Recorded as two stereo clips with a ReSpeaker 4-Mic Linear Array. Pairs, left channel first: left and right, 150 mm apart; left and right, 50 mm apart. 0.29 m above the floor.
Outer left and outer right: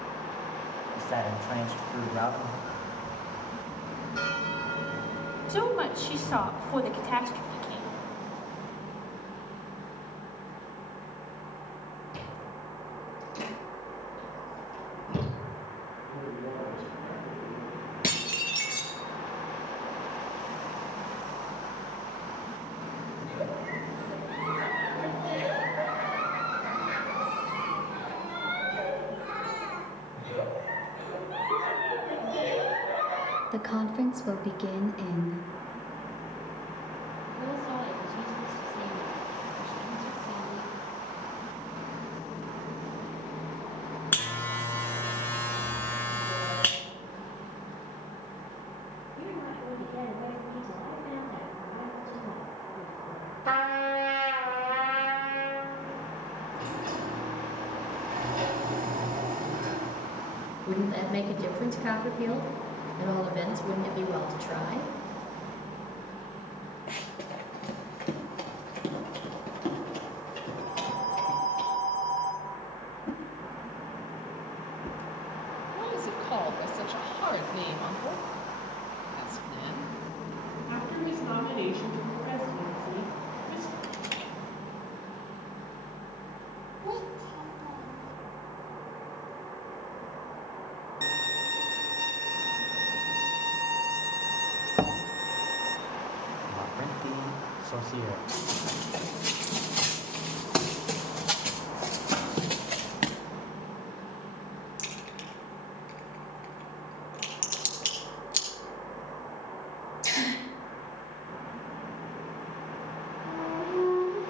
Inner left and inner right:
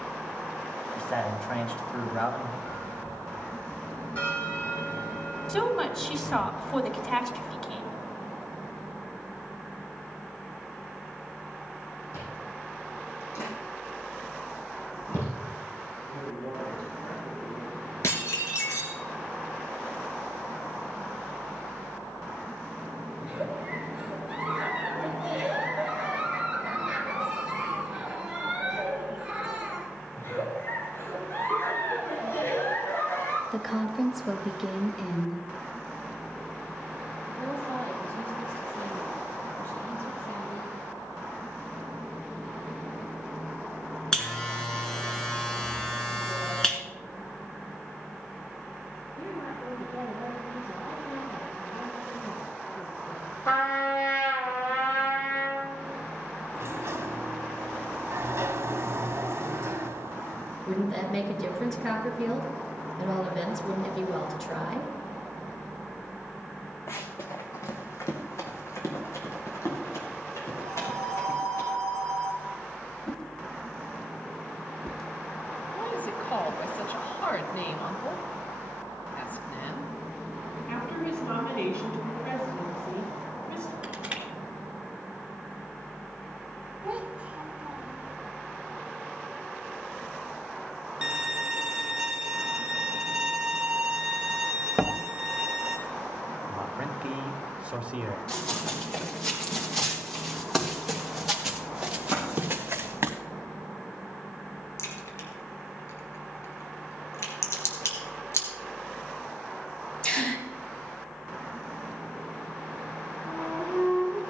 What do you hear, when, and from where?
1.0 s a man speaking: 20° left (ahead or behind), 1.6 m
2.6 s a bell: 30° left (ahead or behind), 4.5 m
5.5 s a woman speaking: 10° left (ahead or behind), 1.5 m
12.1 s chewing: 65° left (ahead or behind), 7 m
16.1 s a man speaking: 65° left (ahead or behind), 6 m
18.0 s dishes clattering: 75° left (ahead or behind), 3 m
23.2 s a giggle: 10° right (ahead or behind), 3 m
30.2 s a giggle: 50° left (ahead or behind), 2 m
33.5 s a woman speaking: centre (ahead or behind), 0.9 m
37.3 s a woman speaking: 50° left (ahead or behind), 6.5 m
44.1 s a buzzer: 15° left (ahead or behind), 1.7 m
49.2 s a woman speaking: 55° left (ahead or behind), 3.5 m
53.5 s a trumpet: 70° left (ahead or behind), 7.5 m
56.5 s a sliding door: 65° right (ahead or behind), 0.7 m
60.7 s a woman speaking: 5° left (ahead or behind), 4 m
66.9 s running footsteps: 65° left (ahead or behind), 1.2 m
70.6 s a phone ringing: 75° left (ahead or behind), 7 m
73.1 s a whoosh: 15° left (ahead or behind), 0.6 m
75.8 s a woman speaking: 35° left (ahead or behind), 1.0 m
80.7 s a woman speaking: 30° left (ahead or behind), 7.5 m
83.8 s crushing: 25° right (ahead or behind), 1.8 m
86.8 s a child speaking: 30° right (ahead or behind), 1.0 m
91.0 s a violin: 20° right (ahead or behind), 0.9 m
94.8 s a door slam: 20° right (ahead or behind), 0.6 m
96.5 s a man speaking: 25° right (ahead or behind), 0.9 m
98.3 s running footsteps: 20° left (ahead or behind), 5 m; by 103.1 s 60° right (ahead or behind), 1.7 m
102.1 s writing: 85° left, 7 m
104.8 s a crack: 70° left (ahead or behind), 2 m
110.0 s a gasp: 25° left (ahead or behind), 1.5 m
113.2 s a flute: 45° left (ahead or behind), 3 m